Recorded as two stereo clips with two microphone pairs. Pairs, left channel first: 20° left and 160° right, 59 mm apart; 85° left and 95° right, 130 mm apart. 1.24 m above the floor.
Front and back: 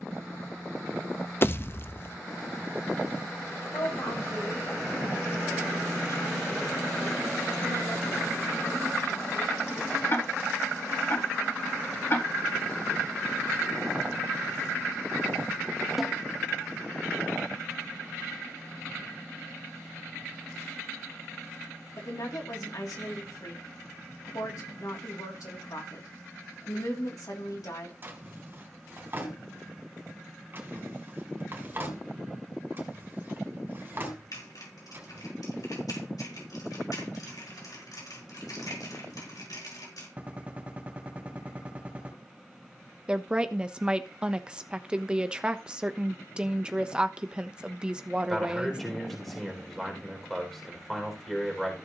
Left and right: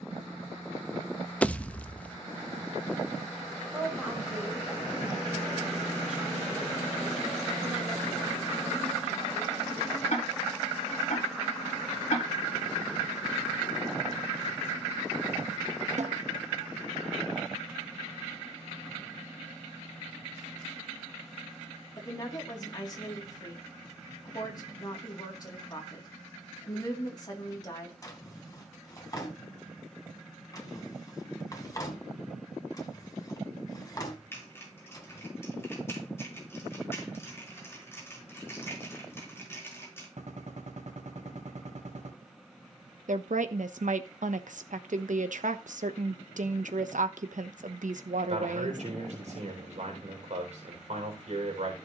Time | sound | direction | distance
1.4 | a pop | 15° left | 0.5 m
3.7 | a woman speaking | 10° right | 7 m
10.1 | ticking | 55° left | 3 m
16.0 | a snare drum | 75° right | 1.1 m
22.0 | a woman speaking | 25° left | 3 m
28.0 | a drawer | 145° left | 2.5 m
34.3 | typing on a keyboard | 15° left | 4 m
40.2 | a gunshot | 100° right | 2.5 m
43.1 | a woman speaking | 90° right | 1.0 m
48.3 | a man speaking | 70° right | 4 m